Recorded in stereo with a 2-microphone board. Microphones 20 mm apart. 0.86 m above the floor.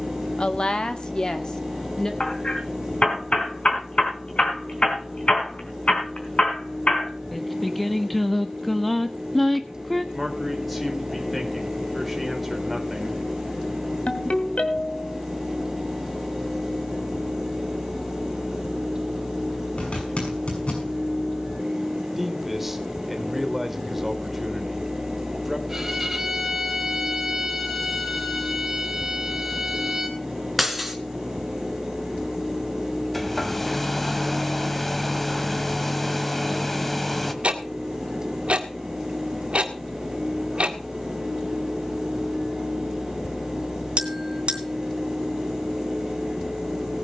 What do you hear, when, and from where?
0.4 s a woman speaking: 55° left (ahead or behind), 1.4 m; by 2.1 s 30° left (ahead or behind), 2.5 m
2.2 s hammering: 60° left (ahead or behind), 4 m
7.3 s singing: 5° left (ahead or behind), 1.2 m
10.1 s a man speaking: 5° right (ahead or behind), 4 m
14.1 s a ringtone: 80° left, 2 m
19.8 s a zipper: 80° left, 6.5 m
22.2 s a man speaking: 5° right (ahead or behind), 2.5 m
25.7 s a violin: 15° right (ahead or behind), 3.5 m
30.6 s breaking glass: centre (ahead or behind), 2.5 m
33.1 s a hair dryer: 10° left (ahead or behind), 1.4 m
37.4 s ticking: 70° right (ahead or behind), 1.9 m
44.0 s a bell: 60° right (ahead or behind), 3.5 m